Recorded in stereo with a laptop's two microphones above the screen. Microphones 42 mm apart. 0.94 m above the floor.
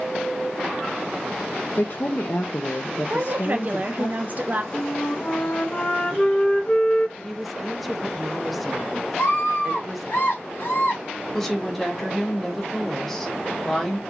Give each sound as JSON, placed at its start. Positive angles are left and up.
{"t": 1.8, "sound": "a woman speaking", "side_deg": 55, "distance_m": 0.5}
{"t": 3.1, "sound": "a woman speaking", "side_deg": -40, "distance_m": 0.6}
{"t": 4.7, "sound": "a flute", "side_deg": 35, "distance_m": 1.2}
{"t": 7.2, "sound": "a woman speaking", "side_deg": 0, "distance_m": 0.7}
{"t": 9.2, "sound": "a scream", "side_deg": 65, "distance_m": 2.0}
{"t": 11.3, "sound": "a woman speaking", "side_deg": 5, "distance_m": 1.1}